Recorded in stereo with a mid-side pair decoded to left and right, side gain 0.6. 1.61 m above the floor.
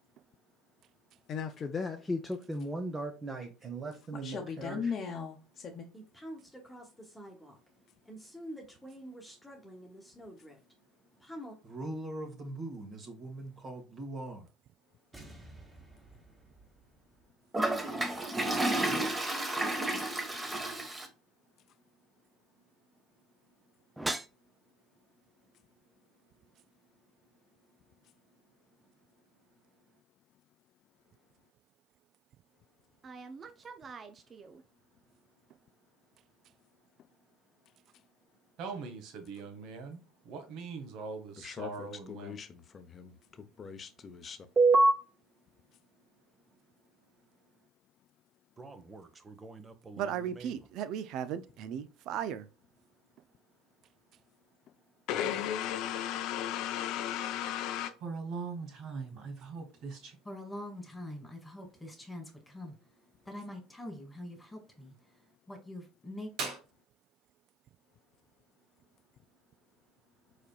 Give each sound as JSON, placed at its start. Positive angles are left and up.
{"t": 1.3, "sound": "a man speaking", "azimuth_deg": 55, "distance_m": 0.6}
{"t": 4.1, "sound": "a woman speaking", "azimuth_deg": 40, "distance_m": 0.9}
{"t": 5.9, "sound": "a woman speaking", "azimuth_deg": 10, "distance_m": 1.4}
{"t": 11.6, "sound": "a man speaking", "azimuth_deg": -45, "distance_m": 1.9}
{"t": 15.1, "sound": "an explosion", "azimuth_deg": -15, "distance_m": 2.0}
{"t": 17.5, "sound": "a toilet flushing", "azimuth_deg": -15, "distance_m": 1.3}
{"t": 24.0, "sound": "a whoosh", "azimuth_deg": -5, "distance_m": 0.5}
{"t": 33.0, "sound": "a woman speaking", "azimuth_deg": -35, "distance_m": 0.6}
{"t": 38.6, "sound": "a man speaking", "azimuth_deg": -65, "distance_m": 1.6}
{"t": 41.4, "sound": "a man speaking", "azimuth_deg": 35, "distance_m": 0.8}
{"t": 44.6, "sound": "an alarm", "azimuth_deg": -30, "distance_m": 2.0}
{"t": 48.6, "sound": "a man speaking", "azimuth_deg": -25, "distance_m": 1.0}
{"t": 50.0, "sound": "a man speaking", "azimuth_deg": -65, "distance_m": 0.6}
{"t": 55.1, "sound": "a blender", "azimuth_deg": 70, "distance_m": 0.6}
{"t": 58.0, "sound": "a woman speaking", "azimuth_deg": -65, "distance_m": 3.0}
{"t": 60.2, "sound": "a woman speaking", "azimuth_deg": 10, "distance_m": 1.9}
{"t": 66.4, "sound": "a clap", "azimuth_deg": -65, "distance_m": 3.0}